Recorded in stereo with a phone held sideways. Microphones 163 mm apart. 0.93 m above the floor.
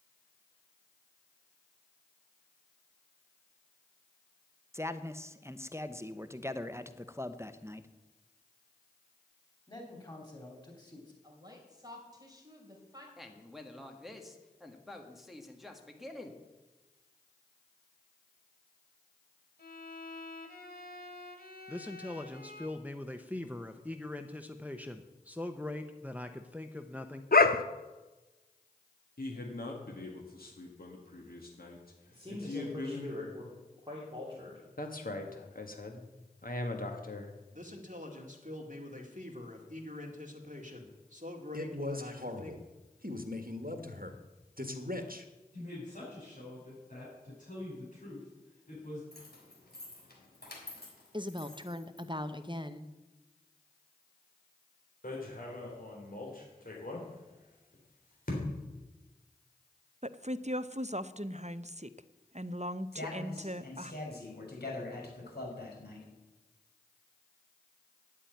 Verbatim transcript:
Sadness and Skagsy were together at the club that night. Ned and Kansero took seats. A light, soft tissue of the fun. And in weather like this, and the boating season just beginning. This intelligence filled me with a fever of eager anticipation, so great that I could think of nothing. He had not been able to sleep on the previous night. It seems as if Prince Stuart were quite altered. That's right, I said. I am a doctor. This intelligence filled me with a fever of eager anticipation, so great it was that I horrible. Could think... He was making love to her. This wretch. He made such a show of it that, to tell you the truth, it was... Isabel turned about again. Sledgehammer on mulch. Take one. But Frithjof was often homesick and longed to enter. And Skagsy were together at the club that night.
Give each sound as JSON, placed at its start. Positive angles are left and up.
{"t": 4.7, "sound": "a man speaking", "side_deg": -15, "distance_m": 0.7}
{"t": 9.7, "sound": "a man speaking", "side_deg": 25, "distance_m": 3.5}
{"t": 11.2, "sound": "a woman speaking", "side_deg": -25, "distance_m": 3.5}
{"t": 13.2, "sound": "a man speaking", "side_deg": 0, "distance_m": 1.7}
{"t": 19.6, "sound": "a violin", "side_deg": 65, "distance_m": 1.6}
{"t": 21.7, "sound": "a man speaking", "side_deg": -10, "distance_m": 0.7}
{"t": 27.3, "sound": "a dog barking", "side_deg": 65, "distance_m": 0.7}
{"t": 29.2, "sound": "a man speaking", "side_deg": 65, "distance_m": 2.0}
{"t": 32.1, "sound": "a man speaking", "side_deg": -30, "distance_m": 3.0}
{"t": 34.8, "sound": "a man speaking", "side_deg": 60, "distance_m": 1.9}
{"t": 37.5, "sound": "a man speaking", "side_deg": -50, "distance_m": 2.0}
{"t": 41.5, "sound": "a man speaking", "side_deg": -65, "distance_m": 1.4}
{"t": 45.5, "sound": "a woman speaking", "side_deg": 50, "distance_m": 6.5}
{"t": 49.1, "sound": "keys jangling", "side_deg": 75, "distance_m": 3.5}
{"t": 51.1, "sound": "a woman speaking", "side_deg": -30, "distance_m": 0.7}
{"t": 55.0, "sound": "hammering", "side_deg": 60, "distance_m": 3.5}
{"t": 60.0, "sound": "a woman speaking", "side_deg": -45, "distance_m": 0.5}
{"t": 62.9, "sound": "a man speaking", "side_deg": 85, "distance_m": 5.5}